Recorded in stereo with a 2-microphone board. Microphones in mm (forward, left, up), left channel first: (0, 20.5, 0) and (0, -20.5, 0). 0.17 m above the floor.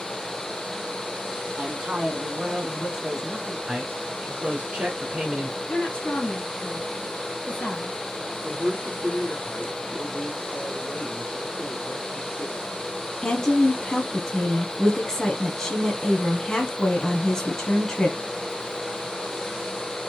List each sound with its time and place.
1.6 s a man speaking: 35° right (ahead or behind), 1.4 m; by 3.6 s 10° right (ahead or behind), 1.3 m
3.7 s a man speaking: 25° right (ahead or behind), 1.8 m
5.7 s a woman speaking: 25° left (ahead or behind), 3.5 m
8.4 s a man speaking: 25° left (ahead or behind), 3 m
13.2 s a woman speaking: 20° left (ahead or behind), 1.1 m